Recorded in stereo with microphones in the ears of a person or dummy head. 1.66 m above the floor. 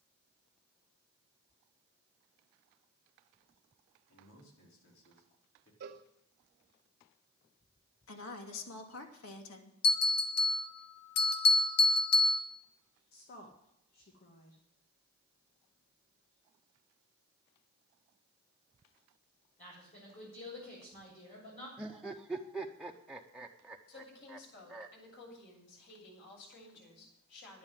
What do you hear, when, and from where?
4.1 s a man speaking: 75° left (ahead or behind), 4.5 m
5.8 s a cowbell: 45° right (ahead or behind), 1.0 m
8.1 s a woman speaking: 80° left, 2.5 m
9.8 s a bell: 50° left (ahead or behind), 1.3 m
13.1 s a woman speaking: 50° left (ahead or behind), 1.9 m
19.6 s a woman speaking: 40° left (ahead or behind), 6 m
21.8 s laughter: 5° right (ahead or behind), 0.9 m
23.9 s a woman speaking: 60° left (ahead or behind), 7 m